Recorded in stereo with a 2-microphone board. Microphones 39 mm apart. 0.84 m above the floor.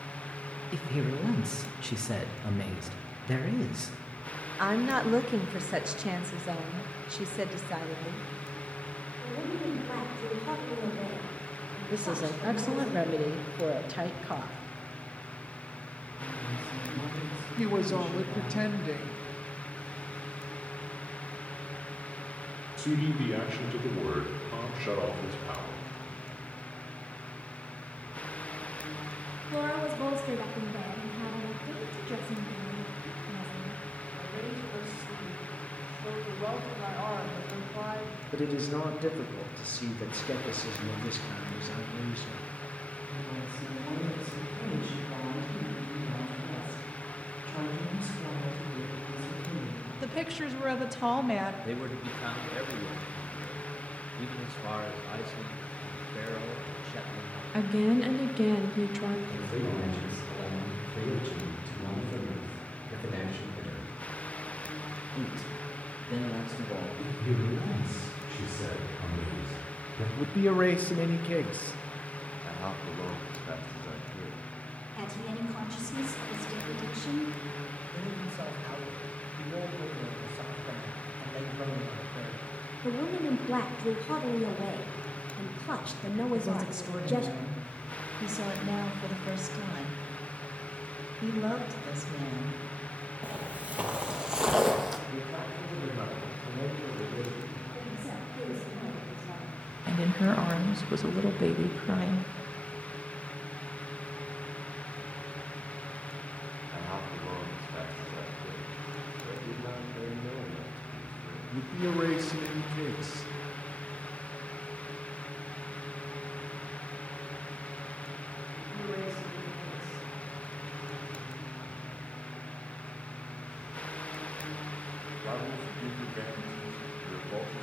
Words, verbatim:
If he relents, she said, amazed. There is. I'm not looking for such chances, Owen, she said decidedly. This is an excellent remedy for a tight cough. He was only pretending. Suiting the action to the word, Tom shut off his power. Laura was bolstered up in bed and had an updated dressing gown with pink muslin. I raised her sleep, showed the wealth of my art, but replied, but it is not difficult to see that skepticism of this kind is unreasonable. The pictures were of a tall man. They were to be found everywhere, even as far as Iceland, Faroe, and Shetland. Again and again he tried to free images along creativity to one beneath with an action bitter. Eight. Then last of all, he relents, she said, amazed. That would be a race in any case. I hope the Lord as fast as I could. Had he any consciousness of his degradation? Bringing himself out, he rolled over the soft ground and lay groaning on the prairie. The woman in black drew haughtily away and clutched the Noah's Ark gesture. He saw it now for the first time. He loved this man. And in her arms was a little baby crying. Would be a race in any case.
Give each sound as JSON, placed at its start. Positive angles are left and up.
{"t": 0.7, "sound": "a man speaking", "side_deg": 20, "distance_m": 0.7}
{"t": 4.6, "sound": "a woman speaking", "side_deg": -25, "distance_m": 0.6}
{"t": 9.2, "sound": "a woman speaking", "side_deg": 40, "distance_m": 4.0}
{"t": 11.9, "sound": "a woman speaking", "side_deg": -30, "distance_m": 0.7}
{"t": 16.2, "sound": "a woman speaking", "side_deg": 70, "distance_m": 4.5}
{"t": 17.6, "sound": "a woman speaking", "side_deg": 25, "distance_m": 0.7}
{"t": 22.8, "sound": "a man speaking", "side_deg": -5, "distance_m": 1.4}
{"t": 29.5, "sound": "a woman speaking", "side_deg": -65, "distance_m": 0.9}
{"t": 34.2, "sound": "a woman speaking", "side_deg": -40, "distance_m": 1.6}
{"t": 38.3, "sound": "a man speaking", "side_deg": 40, "distance_m": 1.1}
{"t": 43.1, "sound": "a woman speaking", "side_deg": 45, "distance_m": 5.5}
{"t": 50.0, "sound": "a woman speaking", "side_deg": -10, "distance_m": 0.7}
{"t": 51.6, "sound": "a man speaking", "side_deg": 10, "distance_m": 0.8}
{"t": 57.5, "sound": "a woman speaking", "side_deg": -10, "distance_m": 0.8}
{"t": 59.3, "sound": "a man speaking", "side_deg": 45, "distance_m": 3.5}
{"t": 65.2, "sound": "a man speaking", "side_deg": 5, "distance_m": 1.2}
{"t": 67.0, "sound": "a man speaking", "side_deg": 75, "distance_m": 1.7}
{"t": 70.2, "sound": "a man speaking", "side_deg": 40, "distance_m": 0.6}
{"t": 72.4, "sound": "a man speaking", "side_deg": 40, "distance_m": 0.7}
{"t": 75.0, "sound": "a woman speaking", "side_deg": 20, "distance_m": 2.5}
{"t": 77.9, "sound": "a man speaking", "side_deg": -70, "distance_m": 1.4}
{"t": 82.8, "sound": "a woman speaking", "side_deg": 35, "distance_m": 1.0}
{"t": 86.3, "sound": "a woman speaking", "side_deg": -20, "distance_m": 0.9}
{"t": 93.2, "sound": "footsteps", "side_deg": -45, "distance_m": 1.1}
{"t": 95.1, "sound": "a man speaking", "side_deg": -30, "distance_m": 3.5}
{"t": 97.7, "sound": "a woman speaking", "side_deg": 40, "distance_m": 2.5}
{"t": 99.9, "sound": "a woman speaking", "side_deg": 10, "distance_m": 0.6}
{"t": 106.7, "sound": "a man speaking", "side_deg": -50, "distance_m": 1.4}
{"t": 111.5, "sound": "a man speaking", "side_deg": 0, "distance_m": 1.0}
{"t": 118.5, "sound": "a man speaking", "side_deg": 0, "distance_m": 4.5}
{"t": 125.2, "sound": "a man speaking", "side_deg": -50, "distance_m": 1.6}